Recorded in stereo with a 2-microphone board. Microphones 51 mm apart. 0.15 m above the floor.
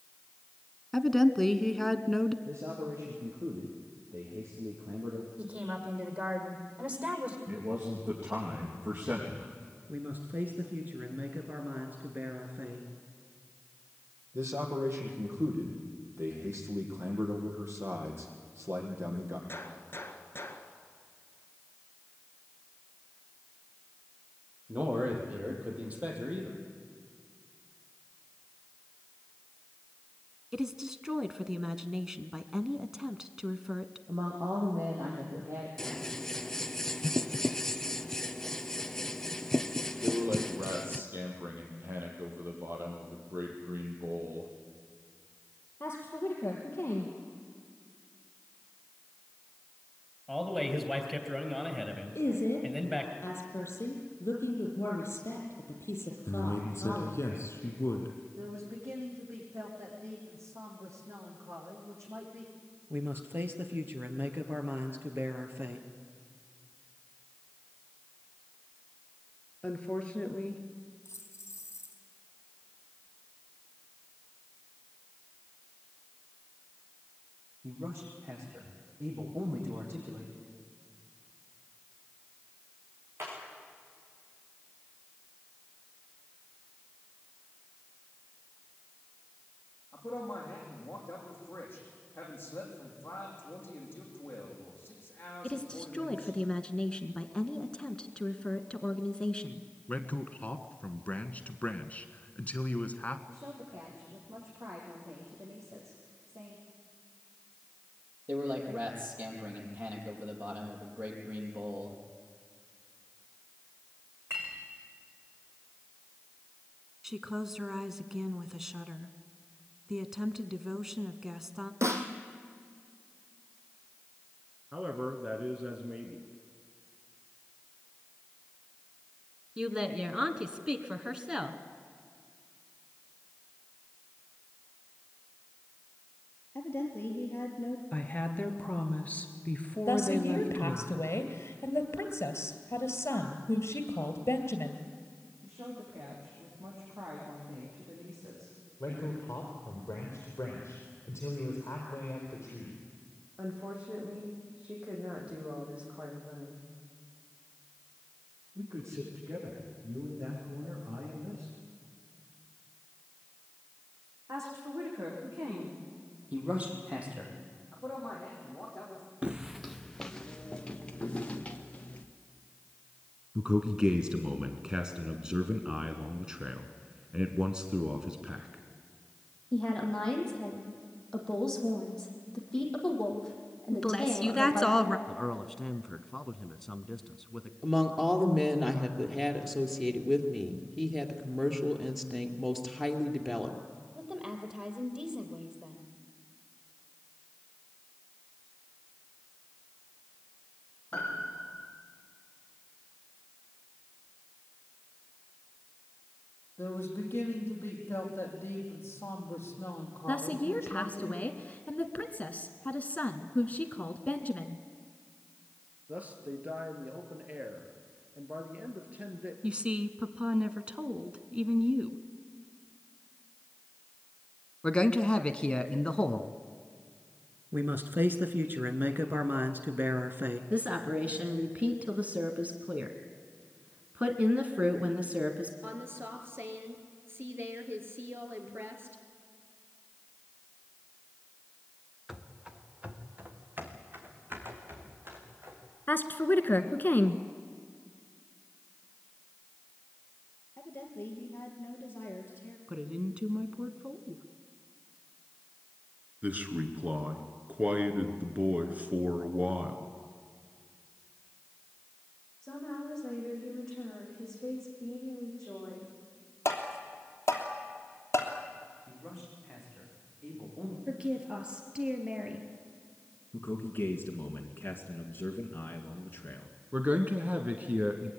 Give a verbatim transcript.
Evidently, he had no. d- This operation concluded, they hastily clambered over. He came up into the garden and established. It wasn't the time for sentiment. We must face the future and make up our minds to bear our fate. This operation concluded, they hastily clambered over her sides, sliding down the gutter. Nor, it appeared, could the inspector either. It is destroyed for the imagination by any attempt to refer it. Among all the men I have had. They were like rats scampering in panic over the bottom of the great green bowl. Ask for Whitaker, who came? All the way, his wife kept running on ahead of him. Is it? And then back. Asked Percy, looking with more respect at the piece of cloth. And the lady said yes, she would. There was beginning to be felt that deep and sombrous melancholy, which might be. We must face the future and make up our minds to bear our fate. Unfortunately, he rushed past her, able only to articulate. I put on my hat and walked up refreshed, having slept from five twenty until twelve, or six hours. It is destroyed for the imagination by any attempt to refer it to organization. Redcoat hopped from branch to branch until he was half. Silvercatch with much pride one day to the nieces, saying, they were like rats scampering in panic over the bottom of a great green bowl. She closed her eyes again with a shudder. The attempted devotion of Gaston. However, that is as may be. You let your auntie speak for herself. Evidently, he had no. I had their promise before Thus they left. Thus a year passed away, and the princess had a son whom she called Benjamin. He showed the patch with much pride one day to the nieces. Redcoat hopped from branch to branch until he was halfway up the tree. Unfortunately, she could not do all this quite alone. We could sit together, you in that corner, I in this. Asked for Whitaker, who came? He rushed past her. I put on my hat and walked out with. Mukoki gazed a moment, cast an observant eye along the trail, and at once threw off his pack. He had a lion's head, a bull's horns, the feet of a wolf, and the Bless tail you, that's all right. The Earl of Stamford followed him at some distance with a... Among all the men I have had associated with me, he had the commercial instinct most highly developed. Let them advertise in decent ways, then. There was beginning to be felt that deep and somber melancholy. Thus a year passed away, and the princess had a son whom she called Benjamin. Thus they died in the open air, and by the end of ten days... You see, Papa never told, even you. We're going to have it here in the hall. We must face the future and make up our minds to bear our fate. This operation repeat till the syrup is clear. Put in the fruit when the syrup is on the soft sand. See there his seal impressed. Asked for Whitaker, who came? Evidently, he had no desire to tear. Put it into my portfolio. This reply quieted the boy for a while. Some hours later he returned, his face beaming with joy. He rushed past her, able only... Forgive us, dear Mary. Mukoki gazed a moment, cast an observant eye along the trail. We're going to have it here.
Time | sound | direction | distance
0.9 | a woman speaking | 5° left (ahead or behind) | 1.2 m
2.5 | a man speaking | 75° right (ahead or behind) | 4.5 m
5.4 | a woman speaking | 35° right (ahead or behind) | 5 m
7.5 | a man speaking | 45° right (ahead or behind) | 4.5 m
9.9 | a man speaking | 40° right (ahead or behind) | 2.5 m
14.3 | a man speaking | 55° right (ahead or behind) | 5 m
19.5 | a gunshot | 50° left (ahead or behind) | 2.0 m
24.7 | a man speaking | 30° right (ahead or behind) | 4.5 m
30.5 | a woman speaking | 10° right (ahead or behind) | 1.1 m
34.1 | a woman speaking | 70° right (ahead or behind) | 4.5 m
35.8 | scissors | 10° left (ahead or behind) | 0.7 m
40.0 | a man speaking | 50° right (ahead or behind) | 5 m
45.8 | a woman speaking | 45° left (ahead or behind) | 3.5 m
50.3 | a man speaking | 5° right (ahead or behind) | 3 m
52.1 | a woman speaking | 60° left (ahead or behind) | 5.5 m
56.3 | a man speaking | 65° left (ahead or behind) | 4.5 m
58.4 | a man speaking | 80° right | 7.5 m
62.9 | a man speaking | 45° right (ahead or behind) | 2.5 m
69.6 | a woman speaking | 25° left (ahead or behind) | 2.5 m
71.0 | keys jangling | 70° left (ahead or behind) | 4 m
77.6 | a man speaking | 60° right (ahead or behind) | 6.5 m
83.2 | a clap | 65° right (ahead or behind) | 9.5 m
89.9 | a man speaking | 40° left (ahead or behind) | 8 m
95.4 | a woman speaking | 15° left (ahead or behind) | 1.5 m
99.9 | a man speaking | 30° left (ahead or behind) | 1.5 m
103.3 | a woman speaking | 75° right (ahead or behind) | 6.5 m
108.3 | a man speaking | 45° right (ahead or behind) | 5 m
114.3 | a clink | 65° right (ahead or behind) | 7.5 m
117.0 | a woman speaking | 10° right (ahead or behind) | 1.2 m
121.8 | a snare drum | 70° right (ahead or behind) | 2.5 m
124.7 | a man speaking | 20° right (ahead or behind) | 1.6 m
129.6 | a woman speaking | 15° right (ahead or behind) | 1.7 m
136.6 | a woman speaking | 50° left (ahead or behind) | 4 m
137.9 | a woman speaking | 30° left (ahead or behind) | 2.5 m
139.9 | a woman speaking | 65° left (ahead or behind) | 2.5 m
145.4 | a woman speaking | 80° right | 8 m
148.8 | a man speaking | 60° left (ahead or behind) | 4 m
153.4 | a woman speaking | 25° right (ahead or behind) | 6.5 m
158.6 | a man speaking | 75° right (ahead or behind) | 8.5 m
164.3 | a woman speaking | 80° right | 9 m
166.3 | a man speaking | 30° right (ahead or behind) | 6 m
167.7 | a man speaking | 15° left (ahead or behind) | 8.5 m
169.2 | footsteps | 25° right (ahead or behind) | 0.7 m
173.3 | a man speaking | 15° right (ahead or behind) | 1.6 m
179.5 | a woman speaking | 15° left (ahead or behind) | 5.5 m
183.7 | a woman speaking | 10° left (ahead or behind) | 1.4 m
185.1 | a man speaking | 10° left (ahead or behind) | 1.0 m
187.6 | a woman speaking | 5° right (ahead or behind) | 2.5 m
193.9 | a woman speaking | 20° right (ahead or behind) | 3.5 m
200.9 | a piano | 30° left (ahead or behind) | 5.5 m
206.6 | a man speaking | 45° left (ahead or behind) | 5.5 m
210.1 | a woman speaking | 30° left (ahead or behind) | 1.4 m
215.9 | a man speaking | 30° right (ahead or behind) | 3 m
219.4 | a woman speaking | 25° right (ahead or behind) | 1.2 m
224.6 | a man speaking | 20° left (ahead or behind) | 1.1 m
227.5 | a man speaking | 45° right (ahead or behind) | 1.7 m
230.5 | a woman speaking | 30° right (ahead or behind) | 1.8 m
235.6 | a woman speaking | 50° right (ahead or behind) | 3 m
242.1 | running footsteps | 5° right (ahead or behind) | 1.8 m
245.9 | a woman speaking | 45° left (ahead or behind) | 1.4 m
250.6 | a woman speaking | 40° left (ahead or behind) | 3.5 m
252.7 | a woman speaking | 20° right (ahead or behind) | 1.2 m
256.2 | a man speaking | 35° right (ahead or behind) | 2 m
262.4 | a woman speaking | 10° left (ahead or behind) | 9 m
266.4 | tapping | 65° left (ahead or behind) | 3 m
268.9 | a man speaking | centre (ahead or behind) | 9 m
270.9 | a woman speaking | 20° right (ahead or behind) | 2.5 m
273.3 | a man speaking | 40° left (ahead or behind) | 2 m
276.7 | a man speaking | 35° right (ahead or behind) | 1.4 m